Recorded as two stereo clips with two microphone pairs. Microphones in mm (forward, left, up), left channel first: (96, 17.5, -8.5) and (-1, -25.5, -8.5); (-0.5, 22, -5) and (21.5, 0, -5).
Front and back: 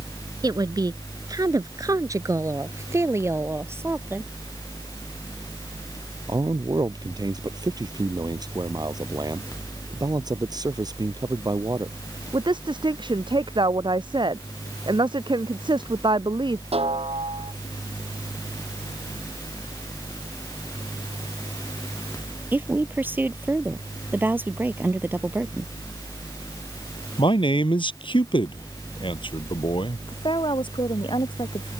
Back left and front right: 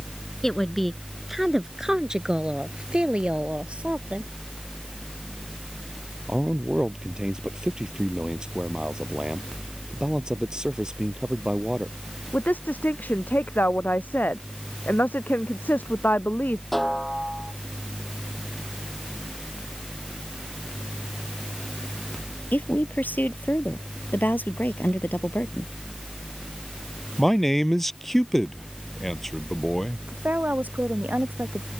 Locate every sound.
0.4 s a woman speaking: 155° right; by 4.3 s 90° right
6.3 s a man speaking: 110° right
12.3 s a woman speaking: 160° left
16.7 s a snare drum: 140° right
22.5 s a woman speaking: 135° left
27.2 s a man speaking: 55° left
30.1 s a woman speaking: 15° right